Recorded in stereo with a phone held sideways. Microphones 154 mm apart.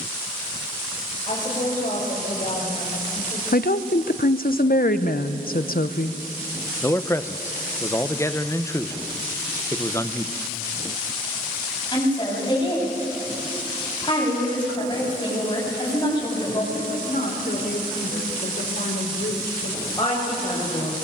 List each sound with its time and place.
1.3 s a woman speaking: 40° left (ahead or behind), 6.5 m
3.5 s a woman speaking: 70° left (ahead or behind), 1.0 m
6.8 s a man speaking: 20° left (ahead or behind), 0.9 m
11.9 s a woman speaking: 30° left (ahead or behind), 10 m
16.7 s a woman speaking: 70° left (ahead or behind), 4.5 m
20.0 s a woman speaking: 25° left (ahead or behind), 5.5 m